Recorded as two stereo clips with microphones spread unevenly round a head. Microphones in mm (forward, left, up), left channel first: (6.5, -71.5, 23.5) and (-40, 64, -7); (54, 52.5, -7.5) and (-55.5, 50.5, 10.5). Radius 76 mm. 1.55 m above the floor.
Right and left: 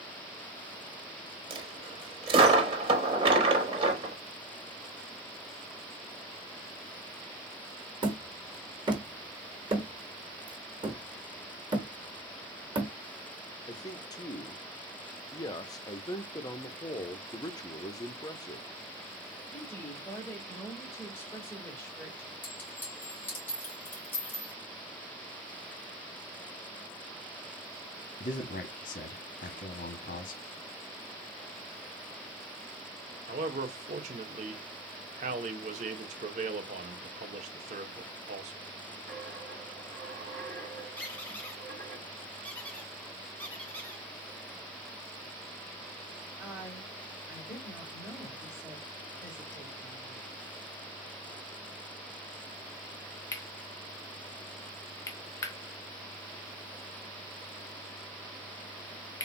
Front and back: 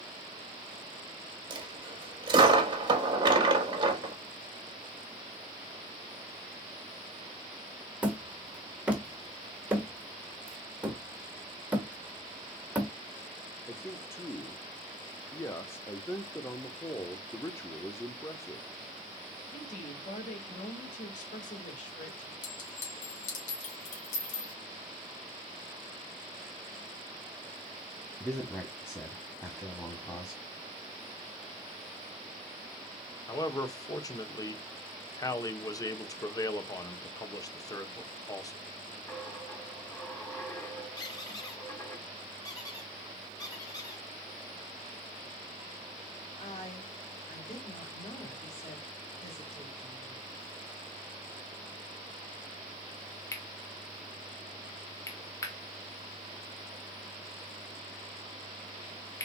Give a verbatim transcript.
I think, too, yes, I think that on the whole, the ritual is impressive. Indeed, but it can only to express a wish, Rick. It isn't right, he said, after a long pause. However, fortunately, Halley was able to prevail upon him to publish the third book also. I, I did not know, he said, hesitating.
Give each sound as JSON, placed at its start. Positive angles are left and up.
{"t": 1.5, "sound": "a dropped coin", "azimuth_deg": 165, "distance_m": 1.2}
{"t": 8.0, "sound": "hammering", "azimuth_deg": 150, "distance_m": 1.3}
{"t": 13.7, "sound": "a man speaking", "azimuth_deg": -70, "distance_m": 0.6}
{"t": 19.5, "sound": "a woman speaking", "azimuth_deg": 0, "distance_m": 1.8}
{"t": 22.4, "sound": "a clink", "azimuth_deg": 5, "distance_m": 2.5}
{"t": 28.2, "sound": "a man speaking", "azimuth_deg": -80, "distance_m": 0.8}
{"t": 33.3, "sound": "a man speaking", "azimuth_deg": 60, "distance_m": 0.9}
{"t": 39.1, "sound": "a dropped coin", "azimuth_deg": 70, "distance_m": 3.0}
{"t": 41.0, "sound": "a squeak", "azimuth_deg": -35, "distance_m": 1.6}
{"t": 46.4, "sound": "a woman speaking", "azimuth_deg": 25, "distance_m": 3.0}
{"t": 53.3, "sound": "cutlery clinking", "azimuth_deg": -60, "distance_m": 0.8}